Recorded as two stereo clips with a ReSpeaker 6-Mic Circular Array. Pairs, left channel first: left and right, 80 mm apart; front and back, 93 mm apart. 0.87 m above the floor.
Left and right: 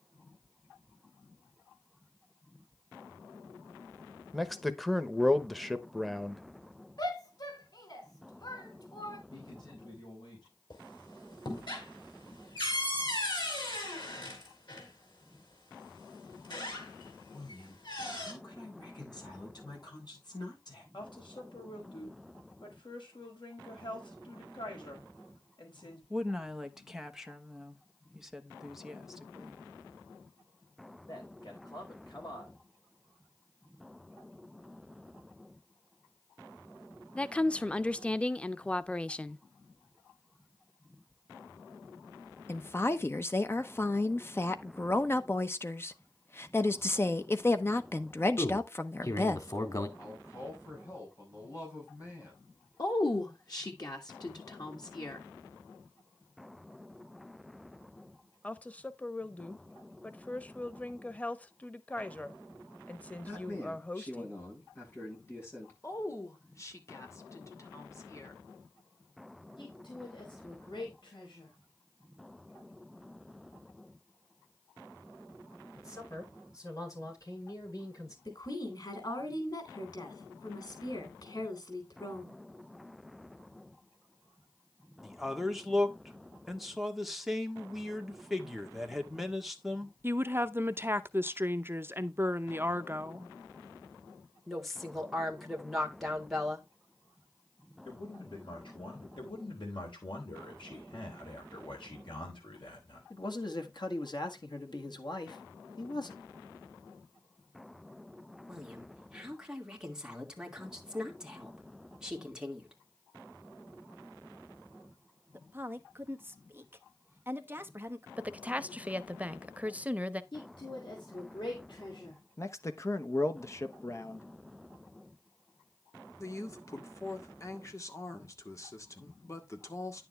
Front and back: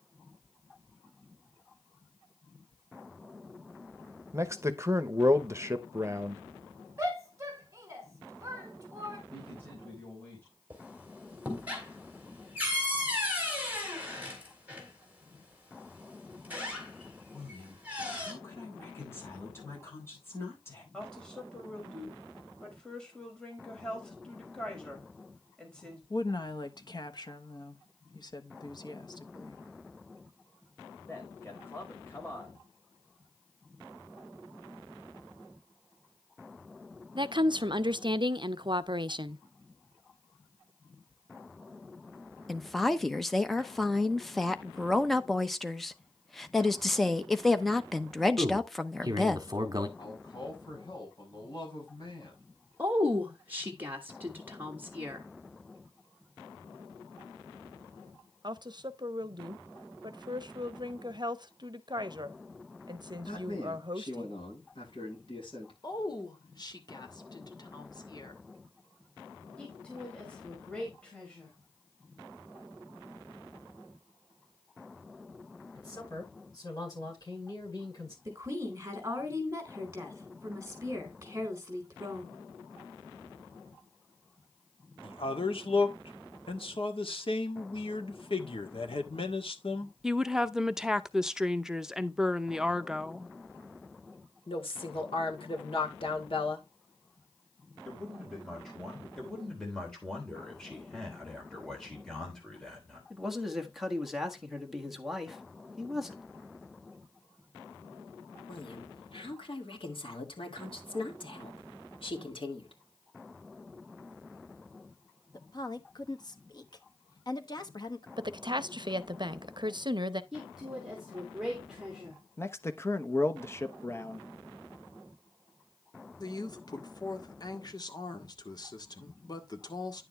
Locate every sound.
4.3 s a man speaking: straight behind, 1.0 m
7.0 s a shout: 120° left, 4.5 m
9.3 s a man speaking: 65° left, 4.5 m
10.7 s a squeak: 105° left, 4.5 m
17.3 s a woman speaking: 65° left, 8 m
20.9 s a woman speaking: 80° left, 5 m
26.1 s a woman speaking: 5° right, 1.2 m
31.1 s a man speaking: 60° left, 5 m
37.1 s a woman speaking: 165° left, 0.6 m
42.5 s a woman speaking: 85° left, 0.8 m
48.4 s a man speaking: 130° left, 2.0 m
50.0 s a man speaking: 40° left, 5.5 m
52.8 s a woman speaking: 115° left, 1.5 m
58.4 s a woman speaking: 160° left, 0.9 m
63.2 s a man speaking: 30° left, 8.5 m
65.8 s a woman speaking: 40° left, 2.5 m
69.6 s a woman speaking: 80° left, 4 m
75.8 s a man speaking: 45° left, 9.5 m
78.2 s a woman speaking: 120° left, 4.5 m
85.0 s a man speaking: straight ahead, 1.6 m
90.0 s a woman speaking: 100° right, 0.7 m
94.5 s a woman speaking: straight ahead, 2.5 m
97.8 s a man speaking: 80° left, 5 m
99.2 s a man speaking: 85° left, 3.5 m
103.1 s a man speaking: 90° left, 1.6 m
108.5 s a woman speaking: 10° right, 2.5 m
115.3 s a woman speaking: 30° right, 1.3 m
118.2 s a woman speaking: 160° right, 0.7 m
120.3 s a woman speaking: 95° left, 3 m
122.4 s a man speaking: 50° left, 1.0 m
126.2 s a man speaking: 40° left, 1.8 m